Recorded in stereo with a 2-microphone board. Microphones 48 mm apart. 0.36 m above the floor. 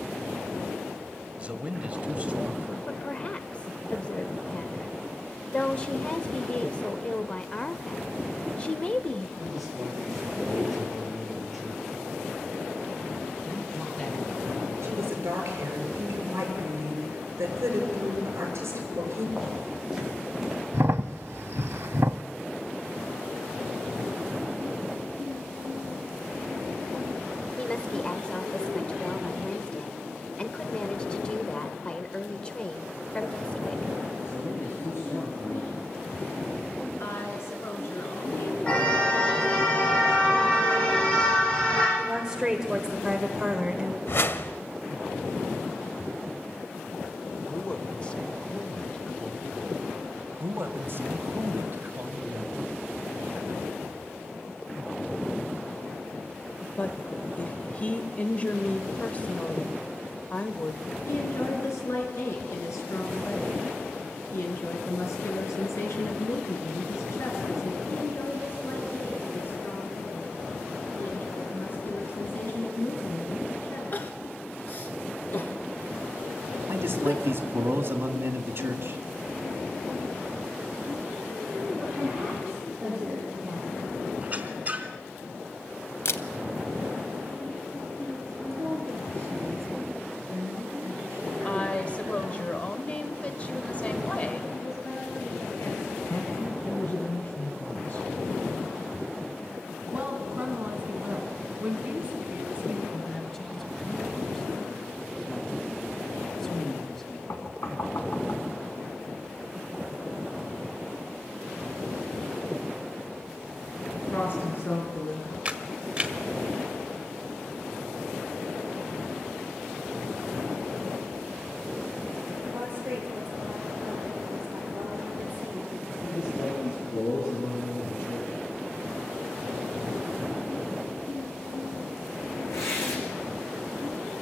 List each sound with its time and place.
1.4 s a man speaking: 30° right (ahead or behind), 1.3 m
2.9 s a woman speaking: 25° left (ahead or behind), 0.8 m
9.4 s a man speaking: 5° right (ahead or behind), 9.5 m
13.4 s a man speaking: 20° left (ahead or behind), 6 m
14.8 s a woman speaking: 65° right (ahead or behind), 7 m
19.4 s footsteps: 5° right (ahead or behind), 9.5 m
20.7 s a crack: 60° right (ahead or behind), 0.6 m
27.6 s a woman speaking: 25° left (ahead or behind), 1.5 m
34.2 s a man speaking: 55° left (ahead or behind), 5.5 m
37.0 s a woman speaking: 60° left (ahead or behind), 4.5 m
38.7 s a car horn: 20° left (ahead or behind), 9 m
42.0 s a woman speaking: 10° right (ahead or behind), 1.6 m
44.1 s a whoosh: 55° left (ahead or behind), 0.8 m
47.5 s a man speaking: 25° left (ahead or behind), 1.0 m
50.4 s a man speaking: 55° right (ahead or behind), 2 m
56.8 s a woman speaking: 35° left (ahead or behind), 1.3 m
61.1 s a woman speaking: 75° left (ahead or behind), 5.5 m
67.9 s a woman speaking: 50° left (ahead or behind), 4 m
73.9 s crying: 45° left (ahead or behind), 1.8 m
76.7 s a man speaking: 60° right (ahead or behind), 2 m
81.8 s a woman speaking: centre (ahead or behind), 8.5 m
84.2 s a squeak: 35° right (ahead or behind), 2.0 m
86.0 s a camera shutter: 70° left (ahead or behind), 0.9 m
88.3 s a woman speaking: 70° right (ahead or behind), 8 m
91.4 s a woman speaking: 30° left (ahead or behind), 1.7 m
94.5 s a woman speaking: 75° left (ahead or behind), 7 m
96.0 s a man speaking: 50° left (ahead or behind), 3.5 m
99.9 s a woman speaking: 30° right (ahead or behind), 3.5 m
102.9 s a man speaking: 10° left (ahead or behind), 2.0 m
107.3 s knocking: 65° left (ahead or behind), 2.5 m
113.9 s a woman speaking: 50° left (ahead or behind), 4.5 m
115.5 s a camera shutter: 25° right (ahead or behind), 1.4 m
122.4 s a woman speaking: 45° right (ahead or behind), 7.5 m
126.0 s a man speaking: 60° left (ahead or behind), 8 m
132.5 s tearing paper: 90° left, 6.5 m